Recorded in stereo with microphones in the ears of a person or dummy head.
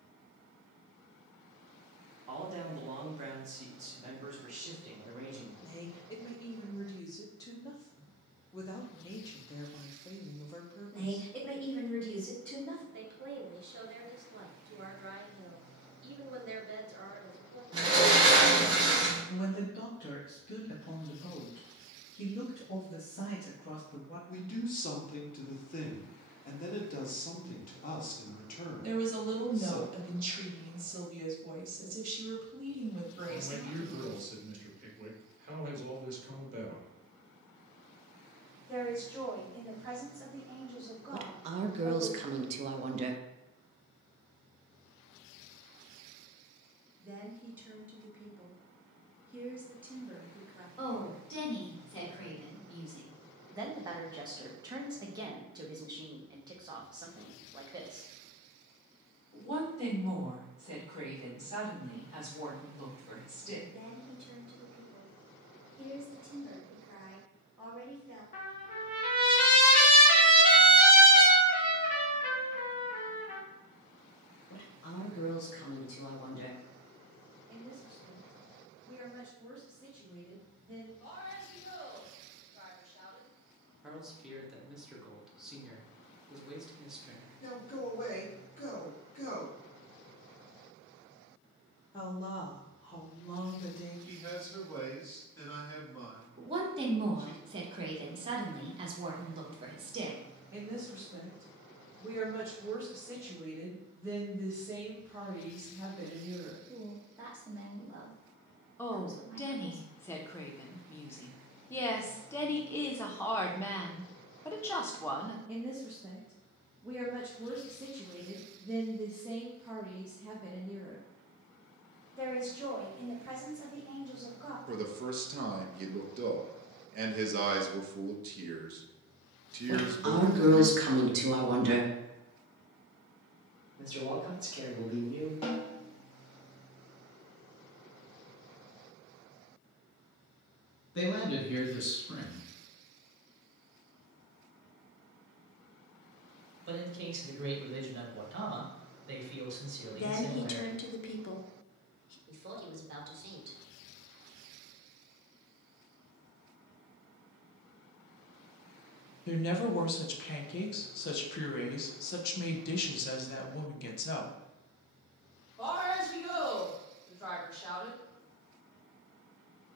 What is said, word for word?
All down the long brown seats, members were shifting and arranging. Nay, it might even reduce it to nothing, without nature thereby failing of our purpose. Nay, it might even reduce it to nothing. They plainly show their dislike to our dry hill, even when their beds are as pleasant. When the doctor stood upon the boat, he looked off the sides across the water. We do something to the thing, and then it does something to us in return. There was a little so, note of entreaty in Sylvia's voice, as if she were pleading with Grace. My dear girl, said Mister Pickwick, how has all this come about? There is joy in the presence of the angels of God. What are girls coming to, I wonder? Then he turned to the people. Here's the timber, he cried. Oh, Denny, said Craven, musing. Then the battered jester turns again to his machine and ticks off something like this. One thing more, said Craven suddenly, as Wharton looked for his stick. Then he turned to the people. Here's the timber, he cried, already felled. What are girls coming to, I wonder? In this respect, we are much worse situated than far as we go, Driver shouted. Charles feared that Mister Gold, Senior, was wasting his strength. Now go away! Go! Go! Allah, how long the day. She has her ways, and I have mine. One thing more, said Craven suddenly, as Wharton looked for his stick. In this respect, we are much worse situated than the same parties have been in Europe. Well, that's the man we love. Oh, Denny, said Craven, musing. Yes, Denny is a hard man, but a just one. In this respect, we are much worse situated than the same parties have been in Europe. There is joy in the presence of the angels of God. For the first time he looked up, and his eyes were full of tears. Tears. What are girls coming to, I wonder? Mister Walcott's care will leave you. They landed here this spring. But in case of the great religion of Gautama, they feel sincerely and similar. Then he turned to the people. He thought he was about to faint. There never were such pancakes, such purees, such made dishes as that woman gets out. Far as we go, the driver shouted.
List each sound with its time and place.
2.3 s a man speaking: 25° right (ahead or behind), 0.8 m
5.6 s a woman speaking: 25° left (ahead or behind), 0.5 m
10.9 s a woman speaking: 15° left (ahead or behind), 1.5 m
12.9 s a woman speaking: 50° right (ahead or behind), 0.8 m
17.7 s a sliding door: 30° right (ahead or behind), 0.9 m
19.3 s a man speaking: 65° left (ahead or behind), 1.0 m
24.3 s a man speaking: 50° left (ahead or behind), 0.7 m
28.8 s a woman speaking: 55° right (ahead or behind), 1.2 m
33.3 s a man speaking: 55° right (ahead or behind), 1.1 m
38.7 s a woman speaking: 25° left (ahead or behind), 1.9 m
41.1 s a woman speaking: 45° right (ahead or behind), 0.5 m
47.0 s a woman speaking: 15° right (ahead or behind), 0.6 m
50.8 s a woman speaking: 35° left (ahead or behind), 1.6 m
53.5 s a woman speaking: 10° right (ahead or behind), 0.7 m
59.3 s a woman speaking: 40° left (ahead or behind), 1.9 m
63.7 s a woman speaking: 5° left (ahead or behind), 1.7 m
68.3 s a trumpet: 45° left (ahead or behind), 0.7 m
74.5 s a woman speaking: 70° left (ahead or behind), 0.8 m
77.5 s a woman speaking: 20° left (ahead or behind), 1.6 m
81.0 s a woman speaking: 40° left (ahead or behind), 1.9 m
83.8 s a man speaking: 10° right (ahead or behind), 0.7 m
87.4 s a man speaking: 45° left (ahead or behind), 1.0 m
91.9 s a woman speaking: 15° left (ahead or behind), 0.7 m
94.0 s a man speaking: 20° left (ahead or behind), 1.2 m
96.4 s a woman speaking: 35° right (ahead or behind), 0.9 m
100.5 s a woman speaking: 5° right (ahead or behind), 1.4 m
106.7 s a woman speaking: 15° right (ahead or behind), 0.7 m
108.8 s a woman speaking: 5° left (ahead or behind), 0.6 m
115.5 s a woman speaking: 5° right (ahead or behind), 0.6 m
122.2 s a woman speaking: 25° left (ahead or behind), 1.9 m
124.7 s a man speaking: 50° right (ahead or behind), 0.6 m
129.7 s a woman speaking: 75° right (ahead or behind), 0.8 m
133.8 s a man speaking: 30° left (ahead or behind), 1.7 m
135.4 s a snare drum: 35° left (ahead or behind), 0.9 m
140.9 s a man speaking: 70° left (ahead or behind), 1.1 m
146.7 s a man speaking: 75° right (ahead or behind), 1.3 m
149.9 s a woman speaking: 75° left (ahead or behind), 0.5 m
152.3 s a woman speaking: 65° right (ahead or behind), 1.2 m
159.3 s a woman speaking: 50° left (ahead or behind), 0.7 m
165.6 s a woman speaking: 15° left (ahead or behind), 1.5 m